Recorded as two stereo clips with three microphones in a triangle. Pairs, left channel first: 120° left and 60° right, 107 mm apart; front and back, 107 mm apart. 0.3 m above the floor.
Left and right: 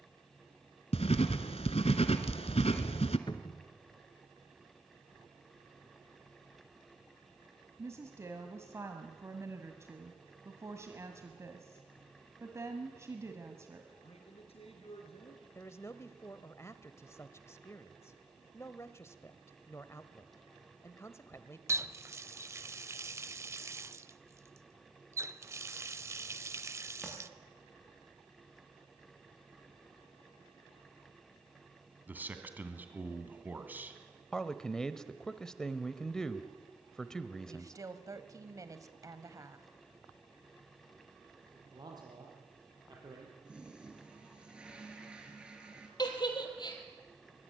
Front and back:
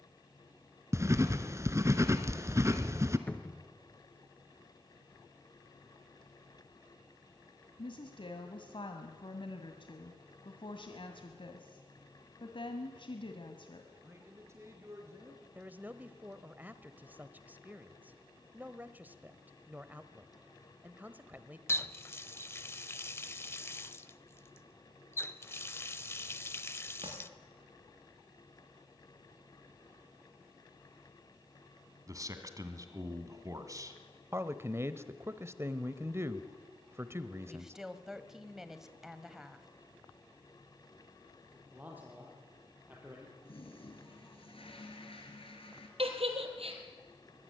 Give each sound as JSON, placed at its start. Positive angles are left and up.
{"t": 0.9, "sound": "writing", "azimuth_deg": 120, "distance_m": 1.3}
{"t": 3.3, "sound": "a cupboard door", "azimuth_deg": 75, "distance_m": 1.3}
{"t": 7.8, "sound": "a woman speaking", "azimuth_deg": -5, "distance_m": 1.9}
{"t": 14.0, "sound": "a man speaking", "azimuth_deg": 120, "distance_m": 5.5}
{"t": 15.6, "sound": "a man speaking", "azimuth_deg": 130, "distance_m": 1.0}
{"t": 21.7, "sound": "a running tap", "azimuth_deg": -35, "distance_m": 0.7}
{"t": 27.0, "sound": "tapping", "azimuth_deg": -150, "distance_m": 7.0}
{"t": 32.1, "sound": "a man speaking", "azimuth_deg": -130, "distance_m": 2.5}
{"t": 34.3, "sound": "a man speaking", "azimuth_deg": -165, "distance_m": 1.1}
{"t": 37.5, "sound": "a woman speaking", "azimuth_deg": -95, "distance_m": 1.8}
{"t": 41.7, "sound": "a man speaking", "azimuth_deg": -110, "distance_m": 7.5}
{"t": 43.5, "sound": "a toilet flushing", "azimuth_deg": 20, "distance_m": 4.0}
{"t": 46.0, "sound": "a giggle", "azimuth_deg": 165, "distance_m": 3.0}